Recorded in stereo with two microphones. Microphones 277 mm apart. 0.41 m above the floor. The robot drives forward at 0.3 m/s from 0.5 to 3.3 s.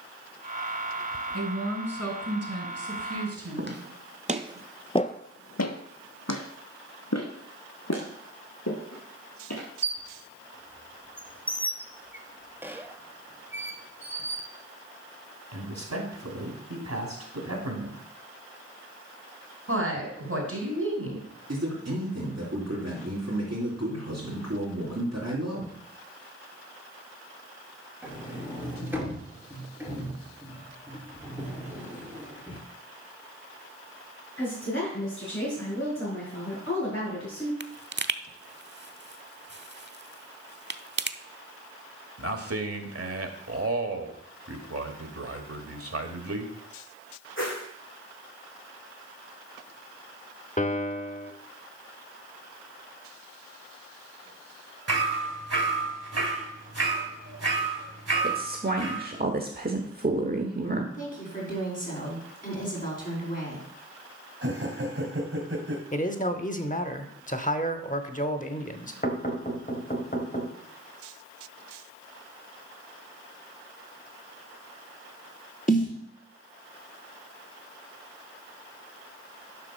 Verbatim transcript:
A warm self-content suffused him. And respectfully, he passed the peppermint. Why, what do you mean? Is there anything that would prevent me from making a good husband to a woman that I love? As to that, Mister Chase, I will tell my father all about it as soon. Nothing at all, replied the driver decidedly. It's swinish, all this peasant foolery humor. Thank you for doing so, and Isabel turned away. It is no easy matter to hire or cajole the Indians.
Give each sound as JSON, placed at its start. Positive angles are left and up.
{"t": 1.3, "sound": "a woman speaking", "side_deg": -70, "distance_m": 3.0}
{"t": 3.6, "sound": "footsteps", "side_deg": -40, "distance_m": 1.3}
{"t": 9.8, "sound": "a squeak", "side_deg": -10, "distance_m": 0.8}
{"t": 15.5, "sound": "a man speaking", "side_deg": -70, "distance_m": 3.0}
{"t": 19.7, "sound": "a woman speaking", "side_deg": -55, "distance_m": 3.5}
{"t": 21.5, "sound": "a man speaking", "side_deg": -70, "distance_m": 4.0}
{"t": 28.0, "sound": "a sliding door", "side_deg": -5, "distance_m": 3.0}
{"t": 34.4, "sound": "a woman speaking", "side_deg": 45, "distance_m": 4.0}
{"t": 37.6, "sound": "a pop", "side_deg": -40, "distance_m": 0.5}
{"t": 42.2, "sound": "a man speaking", "side_deg": -55, "distance_m": 1.4}
{"t": 47.4, "sound": "a whoosh", "side_deg": 45, "distance_m": 4.0}
{"t": 50.6, "sound": "a piano", "side_deg": 25, "distance_m": 0.6}
{"t": 54.9, "sound": "hammering", "side_deg": -60, "distance_m": 1.9}
{"t": 58.2, "sound": "a woman speaking", "side_deg": -35, "distance_m": 1.0}
{"t": 60.9, "sound": "a woman speaking", "side_deg": 30, "distance_m": 4.5}
{"t": 64.4, "sound": "laughter", "side_deg": -55, "distance_m": 2.0}
{"t": 65.9, "sound": "a man speaking", "side_deg": 30, "distance_m": 0.8}
{"t": 69.0, "sound": "knocking", "side_deg": 35, "distance_m": 2.0}
{"t": 75.7, "sound": "a snare drum", "side_deg": 30, "distance_m": 3.5}